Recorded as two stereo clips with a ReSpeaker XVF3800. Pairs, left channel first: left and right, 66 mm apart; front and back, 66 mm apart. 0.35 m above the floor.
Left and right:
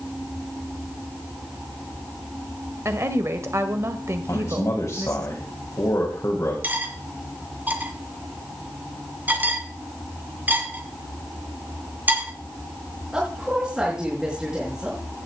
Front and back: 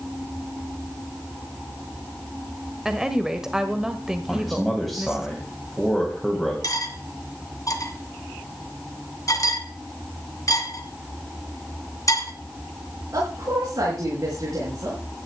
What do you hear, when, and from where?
2.9 s a woman speaking: 105° right, 1.1 m
4.3 s a man speaking: 90° left, 2.5 m
6.6 s cutlery clinking: 25° right, 1.8 m
13.1 s a woman speaking: 170° right, 5 m